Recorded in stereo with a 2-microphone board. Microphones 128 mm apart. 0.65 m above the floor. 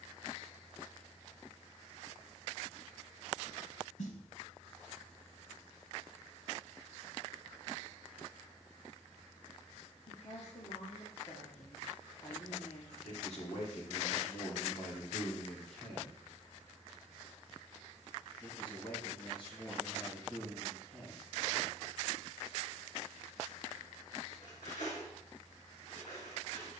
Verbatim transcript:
If he's awake, if he has more, he might do it in the can. If he's awake, if he has more, he might do it in the can.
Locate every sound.
4.0 s a snare drum: 70° left (ahead or behind), 1.0 m
10.1 s a woman speaking: 50° left (ahead or behind), 1.0 m
13.0 s a man speaking: 55° left (ahead or behind), 1.8 m
18.4 s a man speaking: 40° left (ahead or behind), 3 m
24.4 s cutlery clinking: 80° left, 3.5 m